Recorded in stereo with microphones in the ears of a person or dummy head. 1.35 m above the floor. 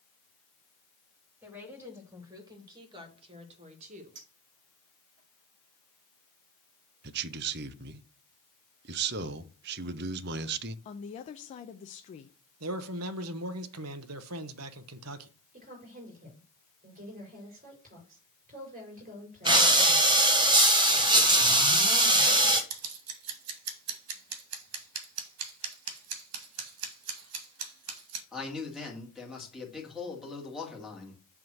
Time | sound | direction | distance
1.4 | a woman speaking | 10° right (ahead or behind) | 2.5 m
4.2 | a clink | 35° right (ahead or behind) | 3.5 m
7.0 | a man speaking | 55° right (ahead or behind) | 0.7 m
10.8 | a woman speaking | 35° left (ahead or behind) | 0.6 m
12.6 | a man speaking | 85° right | 0.8 m
15.5 | a woman speaking | 40° right (ahead or behind) | 5 m
19.4 | breathing | 20° right (ahead or behind) | 1.2 m
22.7 | scissors | 80° right | 1.9 m
28.3 | a man speaking | 5° right (ahead or behind) | 2.5 m